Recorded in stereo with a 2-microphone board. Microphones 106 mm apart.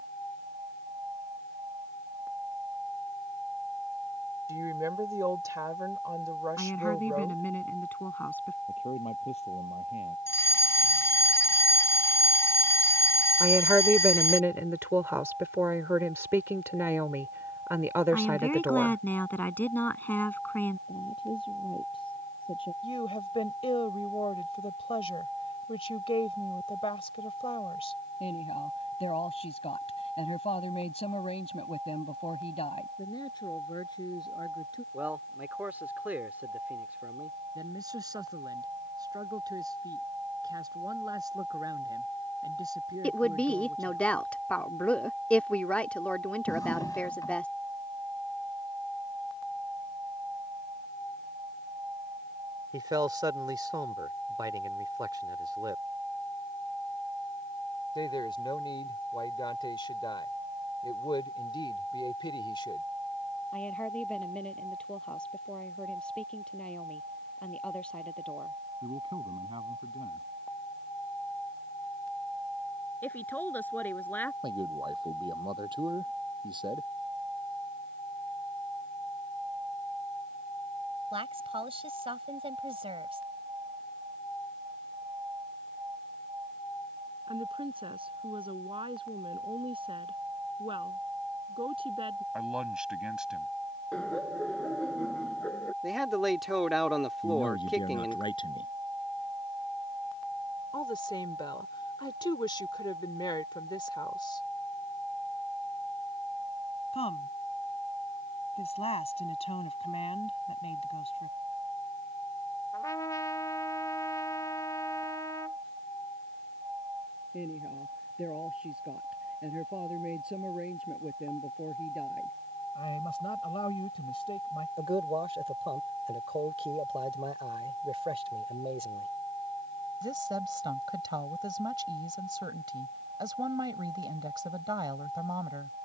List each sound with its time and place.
4.5 s a woman speaking: 30° right (ahead or behind)
6.6 s a woman speaking: 15° left (ahead or behind)
8.7 s a man speaking: 80° left
10.3 s a fire alarm: 25° left (ahead or behind)
13.4 s a woman speaking: 25° right (ahead or behind)
18.1 s a woman speaking: 20° left (ahead or behind)
20.9 s a woman speaking: 55° left (ahead or behind)
22.8 s a woman speaking: 60° left (ahead or behind)
28.2 s a woman speaking: 75° left (ahead or behind)
33.0 s a man speaking: 45° left (ahead or behind)
34.9 s a man speaking: 15° right (ahead or behind)
37.5 s a man speaking: 40° right (ahead or behind)
43.0 s a woman speaking: 15° left (ahead or behind)
46.5 s a drawer: 35° left (ahead or behind)
52.7 s a man speaking: 35° right (ahead or behind)
58.0 s a man speaking: 50° left (ahead or behind)
63.5 s a woman speaking: 10° left (ahead or behind)
68.8 s a man speaking: 55° right (ahead or behind)
73.0 s a woman speaking: 15° left (ahead or behind)
74.4 s a man speaking: 45° right (ahead or behind)
81.1 s a woman speaking: 60° right (ahead or behind)
87.3 s a woman speaking: 55° right (ahead or behind)
92.3 s a man speaking: 5° right (ahead or behind)
93.9 s laughter: 10° left (ahead or behind)
95.8 s a man speaking: centre (ahead or behind)
97.2 s a man speaking: 50° left (ahead or behind)
100.7 s a woman speaking: 45° left (ahead or behind)
106.9 s a woman speaking: 70° left (ahead or behind)
112.7 s a trumpet: 30° left (ahead or behind)
117.3 s a woman speaking: 10° right (ahead or behind)
122.8 s a man speaking: 60° left (ahead or behind)
124.8 s a man speaking: 60° right (ahead or behind)
130.0 s a woman speaking: 40° right (ahead or behind)